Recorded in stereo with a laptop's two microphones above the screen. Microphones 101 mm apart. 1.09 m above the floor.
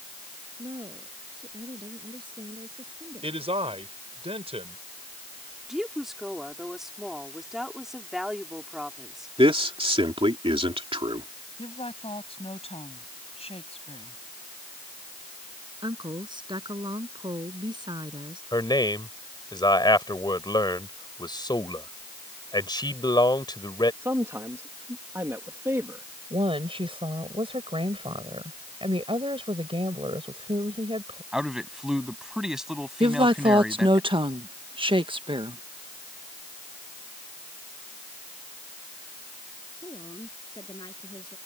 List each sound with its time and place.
0.6 s a woman speaking: 55° right (ahead or behind)
3.2 s a man speaking: 85° right
5.7 s a woman speaking: 5° right (ahead or behind)
9.4 s a man speaking: 65° right (ahead or behind)
11.6 s a woman speaking: 90° left
15.8 s a woman speaking: 50° right (ahead or behind)
18.5 s a man speaking: 45° left (ahead or behind)
24.0 s a man speaking: 30° right (ahead or behind)
26.3 s a woman speaking: 70° right (ahead or behind)
31.3 s a man speaking: 5° right (ahead or behind)
33.0 s a woman speaking: 60° right (ahead or behind)
39.8 s a woman speaking: 50° left (ahead or behind)